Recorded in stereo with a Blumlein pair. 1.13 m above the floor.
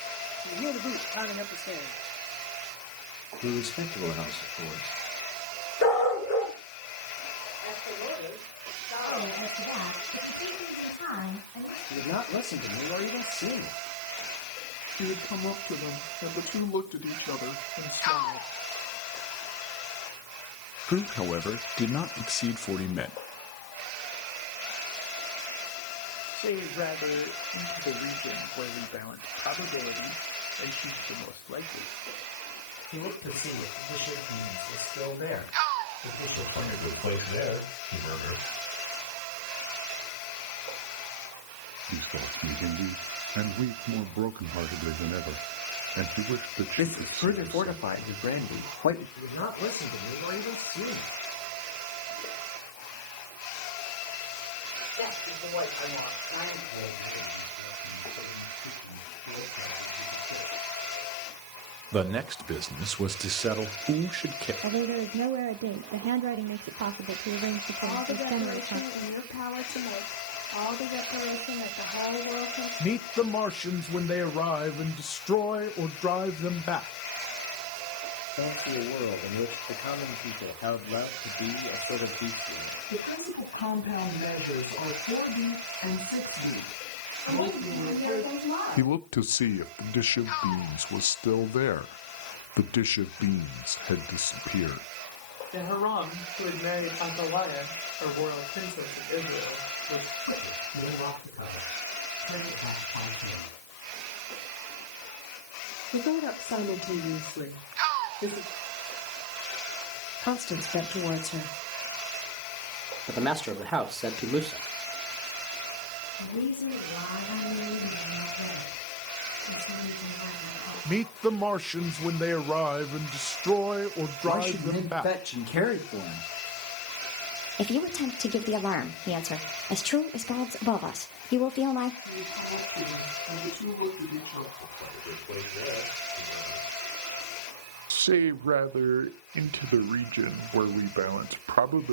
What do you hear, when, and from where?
0.4 s a man speaking: 30° left, 2.5 m
3.4 s a man speaking: 35° left, 2.5 m
5.8 s a dog barking: 45° left, 3.5 m
7.6 s a woman speaking: 60° left, 4.5 m
9.0 s a woman speaking: 55° left, 5.5 m
11.9 s a man speaking: 60° left, 1.8 m
15.0 s a woman speaking: 55° left, 1.9 m
20.9 s a man speaking: 25° left, 0.6 m
26.3 s a man speaking: 55° left, 1.5 m
32.9 s a man speaking: 55° left, 5 m
36.3 s a man speaking: 60° left, 5.5 m
41.9 s a man speaking: 55° right, 0.6 m
46.8 s a man speaking: 60° left, 1.6 m
49.2 s a man speaking: 55° left, 5.5 m
55.0 s a man speaking: 65° left, 5.5 m
56.7 s a man speaking: 70° left, 9 m
61.9 s a man speaking: 25° right, 1.0 m
64.6 s a woman speaking: 55° right, 0.6 m
67.8 s a woman speaking: 55° left, 2.5 m
72.8 s a man speaking: 30° left, 1.0 m
78.4 s a man speaking: 60° left, 2.0 m
82.9 s a woman speaking: 65° left, 6.5 m
87.2 s a woman speaking: 70° left, 7.5 m
88.8 s a man speaking: 60° left, 0.5 m
95.5 s a woman speaking: 55° left, 3.5 m
100.3 s a man speaking: 65° left, 7 m
105.9 s a woman speaking: 50° left, 3.5 m
110.2 s a woman speaking: 30° left, 2 m
113.1 s a man speaking: 10° right, 2 m
116.2 s a woman speaking: 65° left, 7 m
120.8 s a man speaking: straight ahead, 0.7 m
124.3 s a man speaking: 40° left, 2.5 m
127.6 s a woman speaking: 35° left, 1.8 m
132.0 s a woman speaking: 70° left, 8 m
134.6 s a man speaking: 60° left, 4.5 m
137.9 s a man speaking: 65° right, 0.5 m